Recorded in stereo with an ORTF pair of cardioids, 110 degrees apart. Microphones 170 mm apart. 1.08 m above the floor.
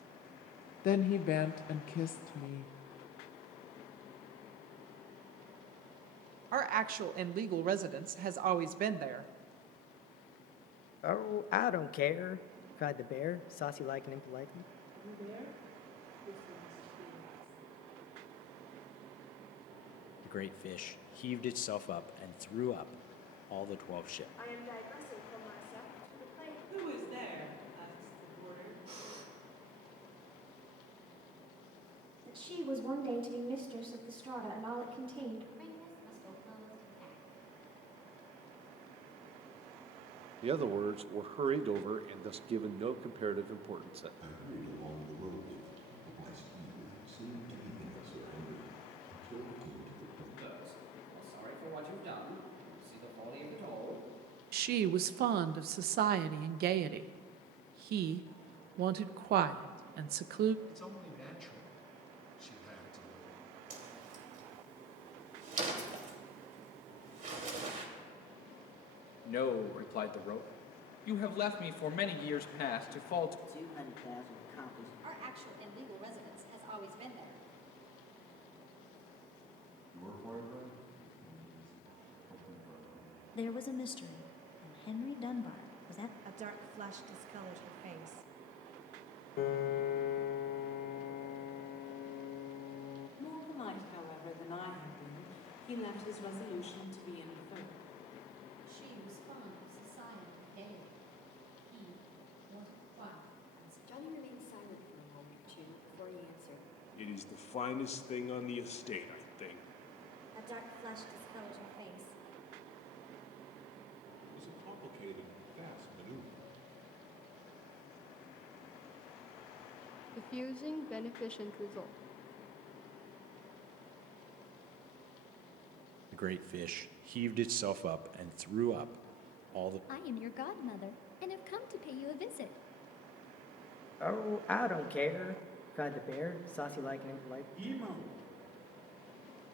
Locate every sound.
0.8 s a woman speaking: 55° left, 0.6 m
6.5 s a woman speaking: 60° right, 0.6 m
11.0 s a man speaking: 60° left, 0.5 m
14.9 s a woman speaking: 35° right, 2.5 m
20.2 s a man speaking: 55° left, 0.5 m
24.4 s a woman speaking: 15° left, 4 m
26.7 s a woman speaking: 60° right, 2.5 m
28.9 s breathing: 35° right, 2.5 m
32.2 s a woman speaking: 30° right, 7.5 m
35.6 s a woman speaking: 5° right, 5.5 m
40.4 s a man speaking: 35° right, 0.6 m
44.2 s a man speaking: 40° right, 4 m
50.4 s a man speaking: 70° right, 6 m
54.5 s a woman speaking: 65° right, 0.6 m
60.6 s a man speaking: straight ahead, 5.5 m
63.7 s a whoosh: 50° right, 2.5 m
69.2 s a man speaking: 60° left, 1.1 m
73.5 s a man speaking: 15° left, 1.8 m
75.0 s a woman speaking: 35° right, 2.5 m
79.9 s a man speaking: 15° right, 5.5 m
83.3 s a woman speaking: 30° left, 1.3 m
86.2 s a woman speaking: 45° right, 1.2 m
89.4 s a piano: 60° left, 0.6 m
93.2 s a woman speaking: 40° left, 2.5 m
98.7 s a woman speaking: 65° right, 5.5 m
103.9 s a woman speaking: 60° left, 2.5 m
107.0 s a man speaking: 40° left, 1.0 m
110.3 s a woman speaking: 25° right, 3 m
114.2 s a man speaking: 45° right, 3 m
120.2 s a woman speaking: 5° left, 0.5 m
126.1 s a man speaking: 55° right, 0.6 m
129.9 s a woman speaking: 55° left, 0.7 m
134.0 s a man speaking: 10° left, 1.1 m
137.6 s a man speaking: 15° right, 6.5 m